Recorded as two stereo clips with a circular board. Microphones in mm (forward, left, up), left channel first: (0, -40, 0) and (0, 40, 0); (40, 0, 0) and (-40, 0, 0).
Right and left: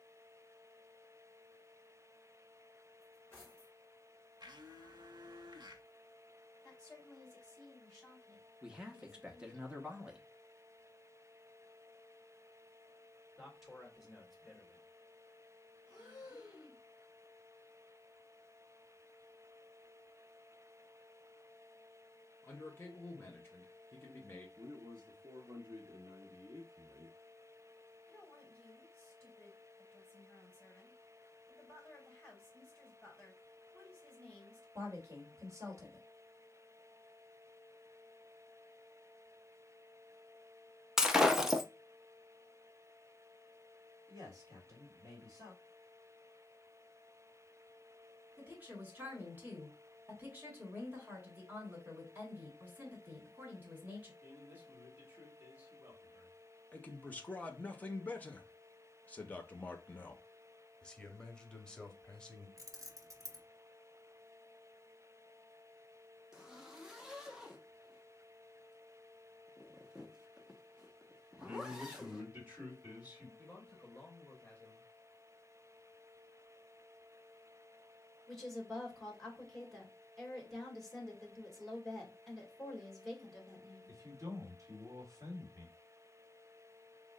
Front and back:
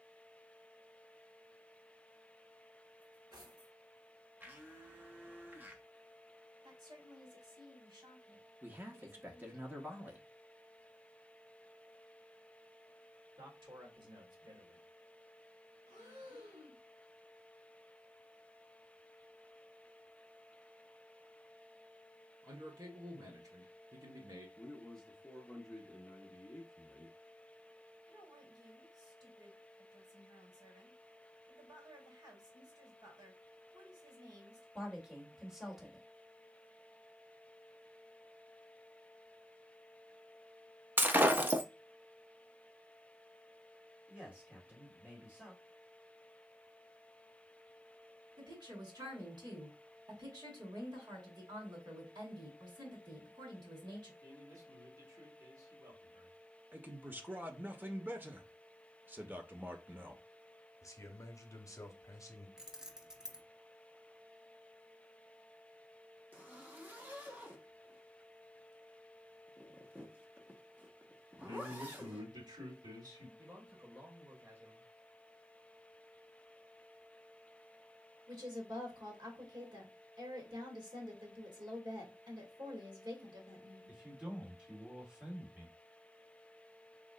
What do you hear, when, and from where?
3.0 s cutlery clinking: 160° right, 2.5 m
4.4 s a blender: 115° left, 0.8 m
6.6 s a woman speaking: 165° right, 1.9 m
8.6 s a man speaking: 160° left, 0.8 m
13.4 s a man speaking: straight behind, 1.6 m
15.9 s breathing: 170° left, 3 m
22.4 s a man speaking: 150° right, 1.8 m
24.6 s a man speaking: 80° left, 0.7 m
28.1 s a woman speaking: 160° right, 3 m
34.8 s a woman speaking: 100° left, 1.5 m
41.0 s breaking glass: 165° left, 0.5 m
44.1 s a man speaking: 125° left, 1.6 m
48.4 s a woman speaking: 155° left, 2 m
54.2 s a man speaking: 150° left, 1.9 m
56.7 s a man speaking: 140° right, 0.7 m
60.8 s a man speaking: 15° right, 0.8 m
62.6 s keys jangling: 100° left, 0.6 m
66.3 s a zipper: 160° left, 0.9 m
71.5 s a man speaking: 165° left, 3 m
73.4 s a man speaking: 150° right, 1.0 m
78.3 s a woman speaking: 175° right, 1.6 m
83.9 s a man speaking: 110° left, 1.6 m